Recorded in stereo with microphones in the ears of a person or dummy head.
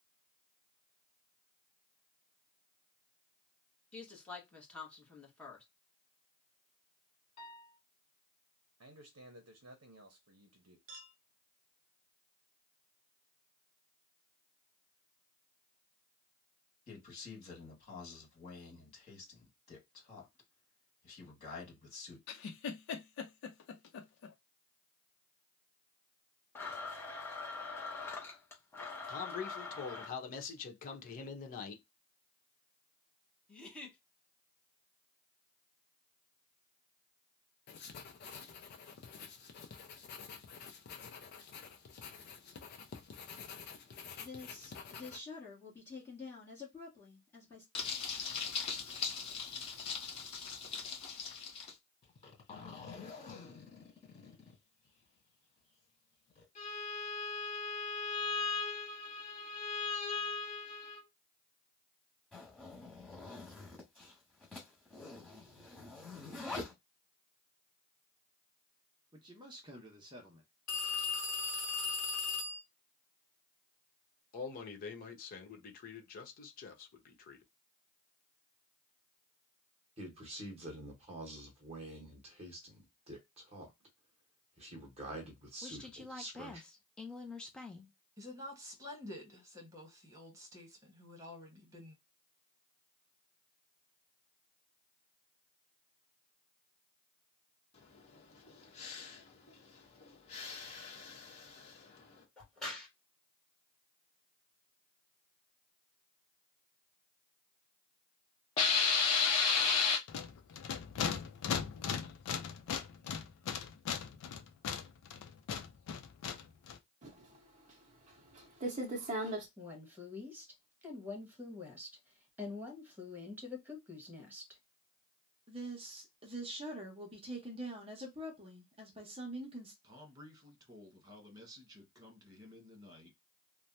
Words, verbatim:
She's disliked Miss Thompson from the first. I understand that there's nothing else for you to do. He had perceived that in the pauses of weighing and tasting, Dick talked, if he were guided with suit. Tom briefly told of how the message had come to him in the night. This, this shutter will be taken down as abruptly as by... But you must come to the settlement. All money they might send would be treated just as Jeff's would be treated. He had perceived that in the pauses of weighing and tasting, Dick talked, if he were guided with suitable discretion. Which did you like best, England or Spain? Is it not splendid, said both the old statesmen who had already been... This is the sound of... One flew east, and one flew west, and one flew into the cuckoo's nest. This, this shutter will be taken down as abruptly as by some incons... Tom briefly told of how the message had come to him in the night.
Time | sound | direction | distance
3.9 | a woman speaking | 15° left (ahead or behind) | 1.3 m
7.4 | a piano | 70° left (ahead or behind) | 0.9 m
8.8 | a man speaking | 70° right (ahead or behind) | 0.7 m
10.9 | a clink | 40° right (ahead or behind) | 0.6 m
16.9 | a man speaking | 45° left (ahead or behind) | 1.9 m
22.3 | a giggle | 65° left (ahead or behind) | 0.7 m
26.6 | a blender | 10° left (ahead or behind) | 0.5 m
29.1 | a man speaking | 55° left (ahead or behind) | 1.0 m
33.5 | a giggle | 10° left (ahead or behind) | 0.9 m
37.7 | writing | 45° left (ahead or behind) | 0.5 m
44.2 | a woman speaking | 20° left (ahead or behind) | 1.5 m
47.8 | crumpling | 35° left (ahead or behind) | 1.1 m
52.0 | a zipper | 40° left (ahead or behind) | 2 m
56.5 | a violin | 45° left (ahead or behind) | 1.7 m
62.3 | a zipper | centre (ahead or behind) | 1.2 m
69.1 | a man speaking | 20° right (ahead or behind) | 0.6 m
70.7 | a phone ringing | 50° left (ahead or behind) | 0.5 m
74.3 | a man speaking | 55° left (ahead or behind) | 1.0 m
80.0 | a man speaking | 30° right (ahead or behind) | 0.9 m
85.6 | a woman speaking | 5° left (ahead or behind) | 0.6 m
88.2 | a woman speaking | 15° right (ahead or behind) | 1.3 m
97.7 | breathing | 40° left (ahead or behind) | 1.2 m
102.4 | a crack | 5° left (ahead or behind) | 1.6 m
108.6 | a hiss | 30° left (ahead or behind) | 1.3 m
110.1 | a rattle | 80° left | 0.6 m
117.0 | typing on a keyboard | 35° right (ahead or behind) | 0.8 m
119.6 | a woman speaking | 10° right (ahead or behind) | 1.4 m
125.5 | a woman speaking | 35° right (ahead or behind) | 0.8 m
129.8 | a man speaking | 20° right (ahead or behind) | 1.3 m